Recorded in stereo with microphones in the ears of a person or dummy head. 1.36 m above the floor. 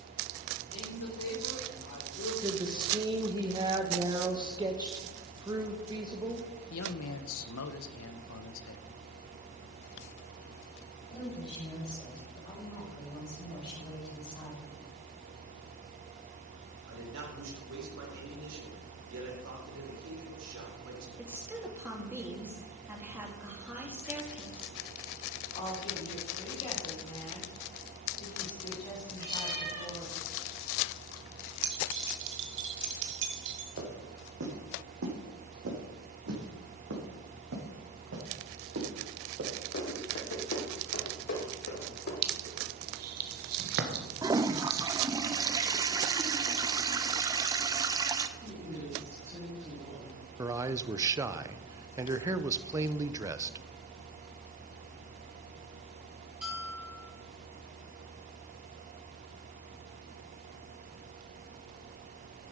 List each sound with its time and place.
0.7 s a woman speaking: 75° left (ahead or behind), 4 m
2.4 s a woman speaking: 20° right (ahead or behind), 1.7 m
6.7 s a man speaking: 75° left (ahead or behind), 1.1 m
11.1 s a woman speaking: 30° left (ahead or behind), 7.5 m
16.9 s a man speaking: 75° right (ahead or behind), 4 m
21.2 s a woman speaking: 10° right (ahead or behind), 3 m
25.5 s a woman speaking: 35° left (ahead or behind), 7 m
29.2 s a cat meowing: 45° right (ahead or behind), 5 m
31.6 s keys jangling: 65° right (ahead or behind), 1.2 m
33.8 s footsteps: 50° right (ahead or behind), 4 m; by 39.5 s 65° right (ahead or behind), 5 m
39.7 s running footsteps: 60° left (ahead or behind), 4.5 m
42.2 s crushing: 55° right (ahead or behind), 1.5 m
44.2 s a toilet flushing: 20° right (ahead or behind), 0.5 m
48.4 s a woman speaking: 25° right (ahead or behind), 3.5 m
50.4 s a man speaking: 20° right (ahead or behind), 0.6 m
56.4 s a bell: 5° right (ahead or behind), 3 m